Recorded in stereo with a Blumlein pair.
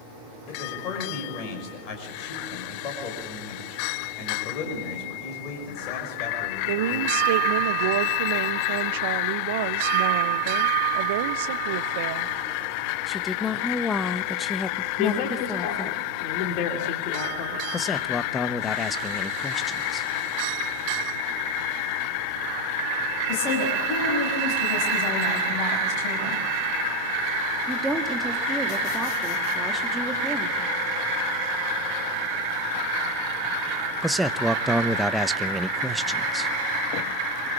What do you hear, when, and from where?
0.5 s a man speaking: 35° left, 6 m
6.7 s a woman speaking: 55° right, 0.9 m
13.1 s a woman speaking: 15° left, 1.1 m
15.0 s a man speaking: 45° left, 3 m
17.7 s a man speaking: 20° left, 1.1 m
23.3 s a woman speaking: 40° left, 6.5 m
27.7 s a woman speaking: 5° right, 3 m
34.0 s a man speaking: 5° right, 0.8 m